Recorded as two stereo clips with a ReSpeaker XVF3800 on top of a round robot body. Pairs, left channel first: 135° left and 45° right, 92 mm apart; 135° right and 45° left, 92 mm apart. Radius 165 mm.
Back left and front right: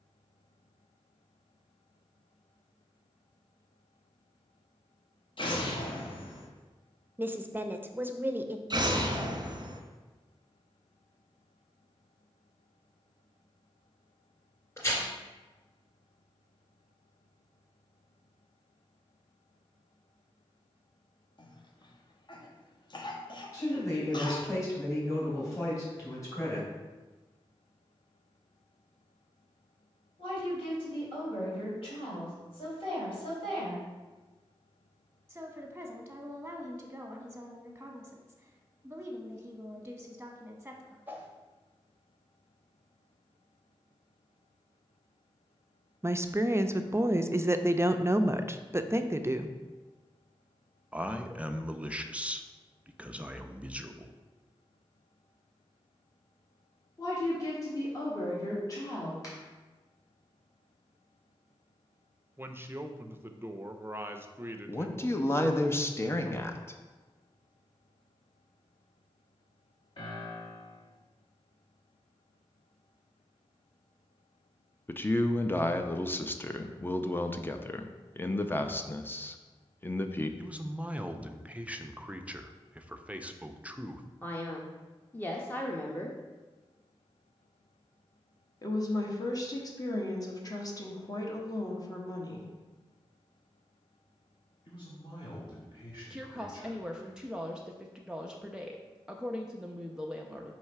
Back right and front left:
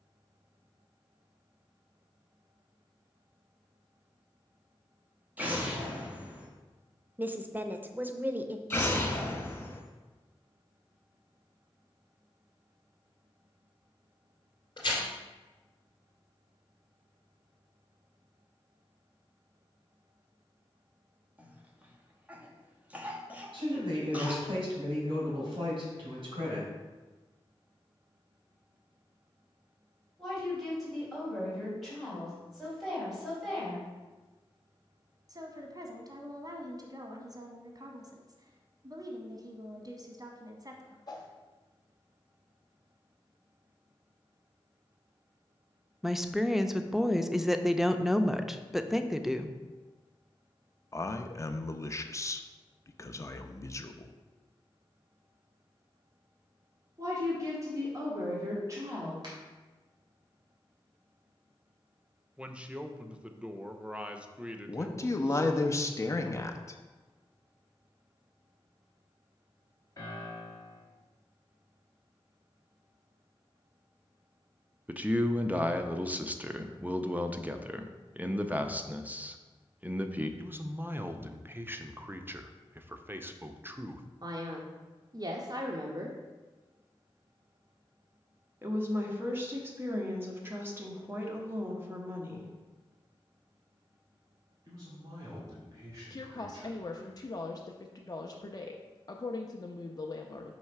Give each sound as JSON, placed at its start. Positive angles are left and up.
{"t": 5.4, "sound": "an explosion", "azimuth_deg": 120, "distance_m": 1.2}
{"t": 7.2, "sound": "a woman speaking", "azimuth_deg": -5, "distance_m": 0.7}
{"t": 8.7, "sound": "an explosion", "azimuth_deg": -75, "distance_m": 1.3}
{"t": 14.8, "sound": "tearing paper", "azimuth_deg": -170, "distance_m": 2.5}
{"t": 21.4, "sound": "a cough", "azimuth_deg": 115, "distance_m": 1.2}
{"t": 23.5, "sound": "a man speaking", "azimuth_deg": 75, "distance_m": 3.0}
{"t": 30.2, "sound": "a woman speaking", "azimuth_deg": 130, "distance_m": 3.0}
{"t": 35.3, "sound": "a woman speaking", "azimuth_deg": 25, "distance_m": 1.0}
{"t": 41.1, "sound": "a whoosh", "azimuth_deg": -110, "distance_m": 1.2}
{"t": 46.0, "sound": "a woman speaking", "azimuth_deg": -40, "distance_m": 0.6}
{"t": 50.9, "sound": "a man speaking", "azimuth_deg": -115, "distance_m": 0.6}
{"t": 57.0, "sound": "a woman speaking", "azimuth_deg": 95, "distance_m": 1.5}
{"t": 59.2, "sound": "a finger snap", "azimuth_deg": 85, "distance_m": 2.5}
{"t": 62.4, "sound": "a man speaking", "azimuth_deg": -20, "distance_m": 0.7}
{"t": 64.7, "sound": "a man speaking", "azimuth_deg": -175, "distance_m": 0.8}
{"t": 70.0, "sound": "a piano", "azimuth_deg": 165, "distance_m": 2.0}
{"t": 74.9, "sound": "a man speaking", "azimuth_deg": 100, "distance_m": 0.6}
{"t": 80.4, "sound": "a man speaking", "azimuth_deg": 10, "distance_m": 0.7}
{"t": 84.2, "sound": "a man speaking", "azimuth_deg": 70, "distance_m": 0.8}
{"t": 88.6, "sound": "a woman speaking", "azimuth_deg": 105, "distance_m": 1.3}
{"t": 94.7, "sound": "a man speaking", "azimuth_deg": 95, "distance_m": 2.0}
{"t": 96.1, "sound": "a woman speaking", "azimuth_deg": -125, "distance_m": 0.7}